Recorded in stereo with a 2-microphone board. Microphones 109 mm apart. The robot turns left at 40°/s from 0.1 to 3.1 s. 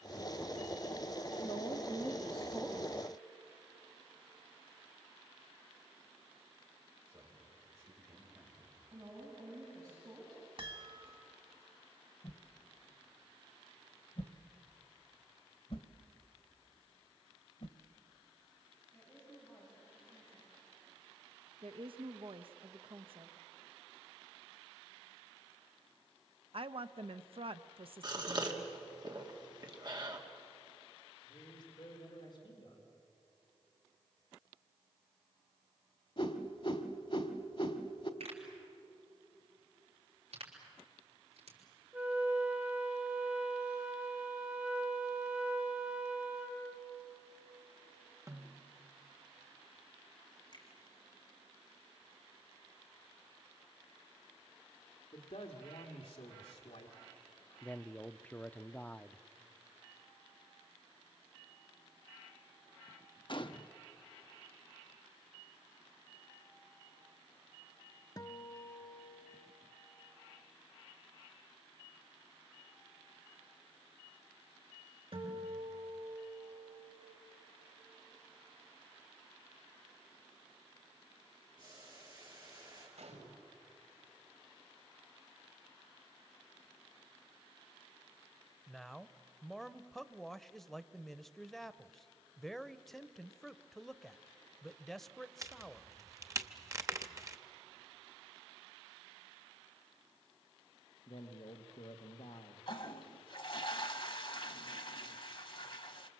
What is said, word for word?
No, you stop. No, you stop. There is no voice at the concert. I want them in front for Sister Mary. He's very, very nice speaker. It does warm me so to swipe. Then the old Puritan died. Now, marble pugwash is like the minister's apples, very tempting fruit to look at, but desperate sour. Then the old Puritan died.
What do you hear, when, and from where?
1.4 s a woman speaking: 45° left, 2 m; by 2.9 s 15° right, 2 m
7.1 s a man speaking: 30° right (ahead or behind), 7 m
8.9 s a woman speaking: 35° right (ahead or behind), 8.5 m
10.6 s a chime: 50° right (ahead or behind), 1.8 m
12.2 s a whoosh: 60° left (ahead or behind), 1.2 m
18.9 s a woman speaking: 20° left (ahead or behind), 8.5 m
21.6 s a woman speaking: 55° right (ahead or behind), 1.1 m
26.5 s a woman speaking: 55° right (ahead or behind), 0.7 m
28.0 s a gasp: 40° right (ahead or behind), 2 m
31.2 s a man speaking: 45° left (ahead or behind), 4.5 m
36.2 s a whoosh: 55° left (ahead or behind), 1.5 m
38.2 s a pop: 75° right (ahead or behind), 5 m
41.9 s a flute: 15° right (ahead or behind), 2.5 m
48.3 s a snare drum: 25° right (ahead or behind), 1.4 m
50.5 s a finger snap: 45° left (ahead or behind), 3.5 m
55.1 s a man speaking: 80° left, 2.0 m
57.6 s a man speaking: 15° left (ahead or behind), 0.5 m
63.3 s a gunshot: 50° left (ahead or behind), 0.8 m
68.2 s a guitar: 35° left (ahead or behind), 0.5 m
75.1 s a guitar: 55° right (ahead or behind), 4.5 m
81.6 s boiling: 40° right (ahead or behind), 5.5 m
83.0 s a gunshot: 90° right, 4.5 m
88.7 s a man speaking: centre (ahead or behind), 0.7 m
95.4 s a crack: 30° right (ahead or behind), 0.9 m
101.1 s a man speaking: 60° left (ahead or behind), 1.2 m
102.7 s a toilet flushing: 50° left (ahead or behind), 1.0 m